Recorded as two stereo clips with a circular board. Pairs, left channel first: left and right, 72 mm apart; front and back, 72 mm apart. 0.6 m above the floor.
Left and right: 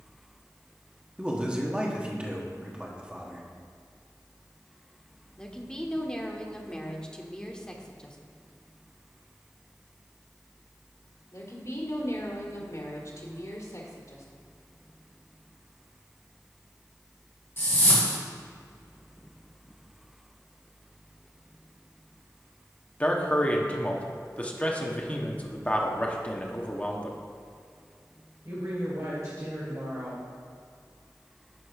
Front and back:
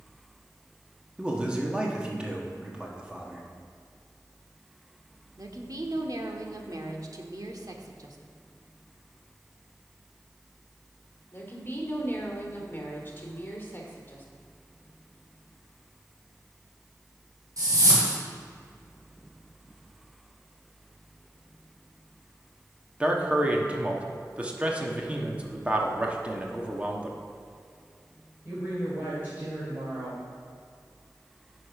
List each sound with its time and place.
1.2 s a man speaking: 135° right, 1.2 m
5.4 s a woman speaking: 170° left, 1.1 m
11.3 s a woman speaking: 60° left, 1.8 m
17.6 s a whoosh: 145° left, 3 m
23.0 s a man speaking: 130° left, 1.1 m
28.4 s a woman speaking: 120° right, 2.5 m